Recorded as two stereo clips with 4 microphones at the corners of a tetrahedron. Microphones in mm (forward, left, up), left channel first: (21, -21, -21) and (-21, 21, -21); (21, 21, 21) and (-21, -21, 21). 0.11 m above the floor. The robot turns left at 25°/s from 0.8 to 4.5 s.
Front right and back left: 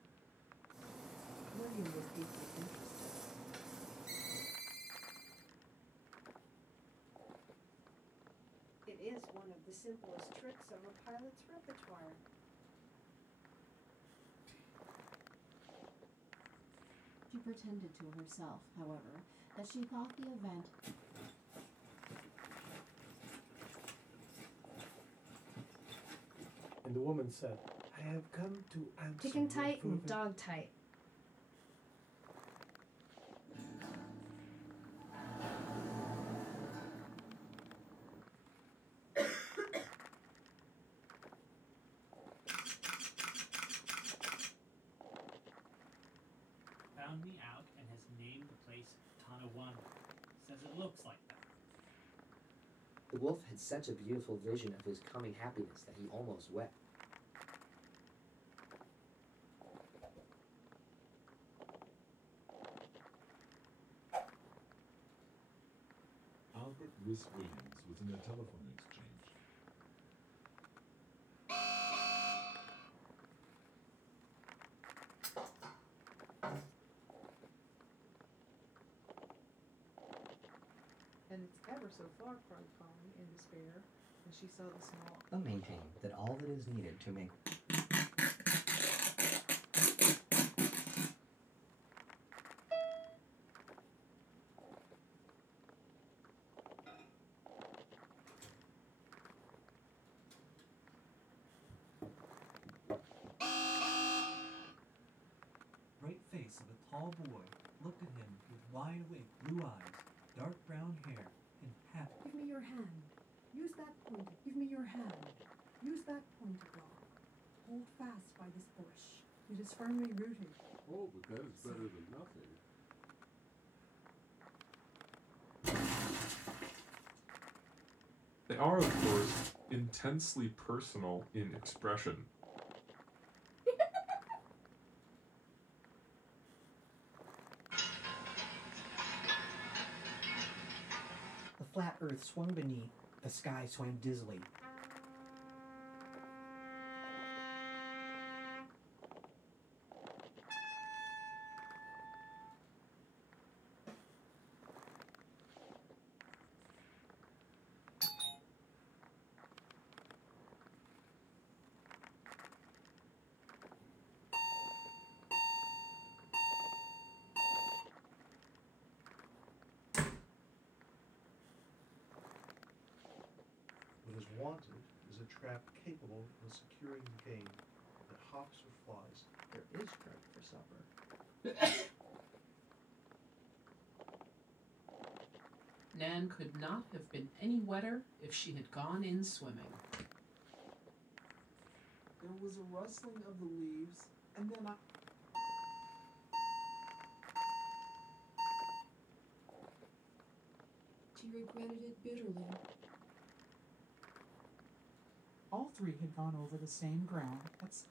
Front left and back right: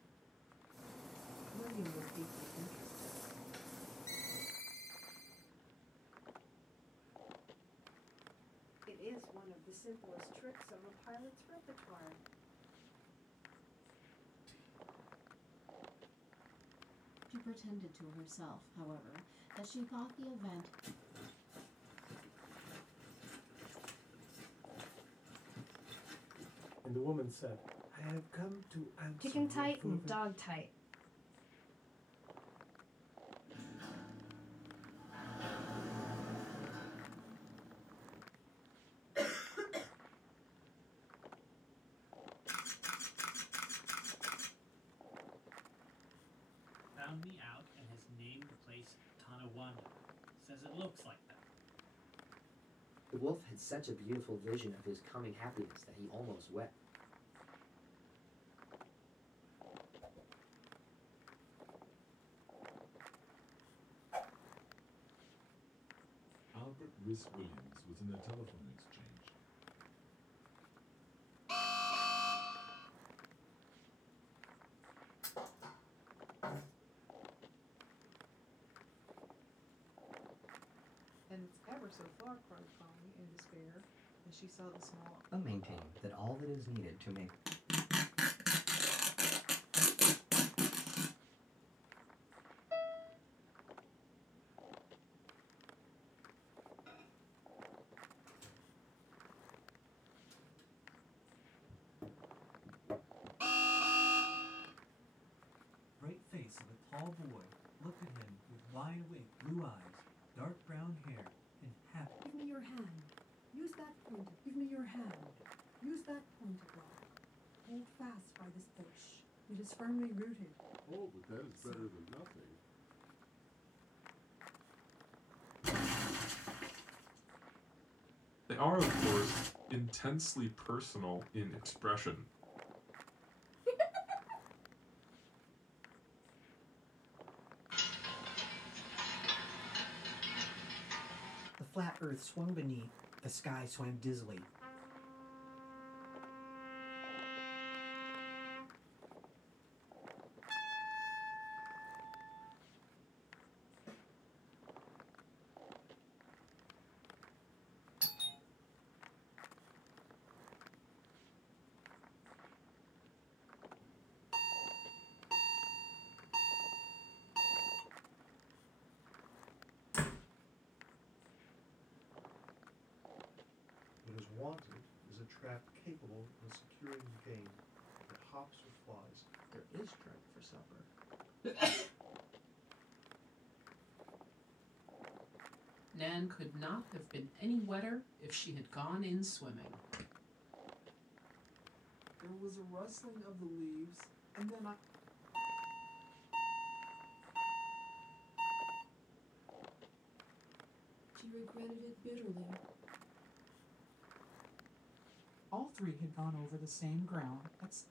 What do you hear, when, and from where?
1.5 s a woman speaking: 50° left, 1.5 m; by 3.2 s 5° left, 1.5 m
4.1 s a ringtone: 60° left, 1.2 m; by 5.5 s 45° left, 1.2 m
8.9 s a woman speaking: 40° left, 1.6 m
14.5 s whispering: 115° left, 2 m
17.3 s a woman speaking: 120° left, 2 m
20.8 s a rattle: 65° right, 1.7 m
26.8 s a man speaking: 55° left, 1.3 m
29.2 s a woman speaking: 35° left, 1.1 m
33.5 s a sliding door: 60° right, 2.0 m
39.1 s a cough: 45° right, 1.5 m
42.5 s a camera shutter: 65° left, 0.6 m
47.0 s a man speaking: 130° left, 1.4 m
53.1 s a man speaking: 150° right, 1.3 m
60.0 s a whoosh: 140° right, 1.4 m
64.1 s a whoosh: 170° right, 1.8 m
66.5 s a man speaking: 105° left, 1.5 m
71.5 s an alarm: 40° right, 0.8 m
75.2 s a thud: 55° left, 1.0 m
81.3 s a woman speaking: 60° right, 1.2 m
85.3 s a man speaking: 170° right, 1.7 m
87.5 s tearing paper: 55° right, 0.6 m
92.7 s a piano: 160° right, 1.1 m
96.9 s a microwave: 85° right, 1.0 m
103.4 s an alarm: 120° right, 1.1 m
106.0 s a man speaking: 65° left, 1.9 m
112.2 s a woman speaking: 145° left, 1.2 m
114.5 s a woman speaking: 85° left, 1.4 m
120.9 s a man speaking: 55° right, 1.8 m
125.6 s an explosion: 150° left, 1.9 m
128.5 s a man speaking: 125° left, 1.2 m
133.7 s a giggle: 90° left, 1.6 m
137.7 s a chime: 115° left, 1.7 m
141.6 s a man speaking: 145° left, 1.4 m
144.6 s a trumpet: 20° left, 1.2 m
150.5 s a trumpet: 135° left, 1.7 m
153.9 s a snare drum: 50° left, 1.2 m
158.0 s a doorbell: 100° right, 1.7 m
163.8 s a bell: 30° right, 1.4 m
169.9 s a door slam: 30° left, 0.9 m
174.0 s a man speaking: 125° right, 1.4 m
179.5 s a woman speaking: 140° left, 1.2 m
181.4 s a sneeze: 105° left, 1.1 m
185.9 s a woman speaking: 40° right, 1.7 m
189.9 s snoring: 120° right, 0.8 m
192.2 s a woman speaking: 105° right, 1.3 m
194.8 s a bell: 155° left, 0.9 m
201.2 s a woman speaking: 130° right, 1.6 m
205.5 s a woman speaking: 155° left, 1.3 m